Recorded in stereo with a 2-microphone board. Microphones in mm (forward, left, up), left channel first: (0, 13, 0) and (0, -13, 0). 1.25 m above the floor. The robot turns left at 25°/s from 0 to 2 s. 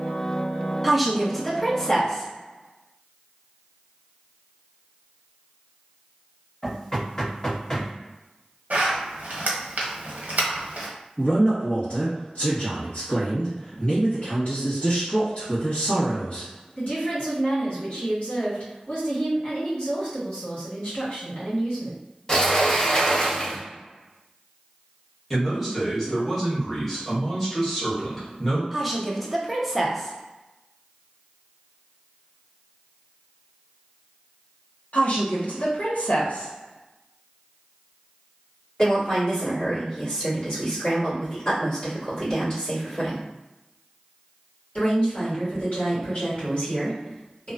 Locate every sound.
0.8 s a woman speaking: 5° right (ahead or behind), 0.9 m; by 2.3 s 25° left (ahead or behind), 0.9 m
6.6 s knocking: 25° left (ahead or behind), 1.5 m
8.7 s a zipper: 70° right (ahead or behind), 0.9 m
11.2 s a man speaking: 55° left (ahead or behind), 1.6 m
16.8 s a woman speaking: 50° left (ahead or behind), 1.9 m
22.3 s a sliding door: 25° left (ahead or behind), 0.7 m
25.3 s a man speaking: centre (ahead or behind), 1.4 m
28.7 s a woman speaking: 5° right (ahead or behind), 0.6 m
34.9 s a woman speaking: 60° left (ahead or behind), 1.0 m
38.8 s a woman speaking: 20° left (ahead or behind), 1.8 m
44.8 s a woman speaking: 40° left (ahead or behind), 1.9 m